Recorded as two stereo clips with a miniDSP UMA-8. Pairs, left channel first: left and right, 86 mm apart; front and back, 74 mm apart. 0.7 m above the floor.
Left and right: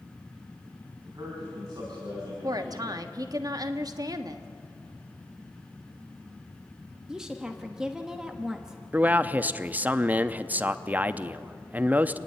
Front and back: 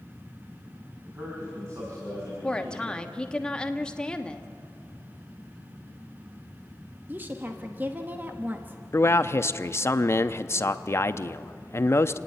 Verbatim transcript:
For a time, he could not understand it. You should have forgiven it at once. Throughout history, some men had sought the ideal, and most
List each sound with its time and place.
1.0 s a man speaking: 135° right, 5 m
2.4 s a woman speaking: 75° right, 1.1 m
7.1 s a woman speaking: 165° right, 1.1 m
8.9 s a man speaking: 30° right, 0.6 m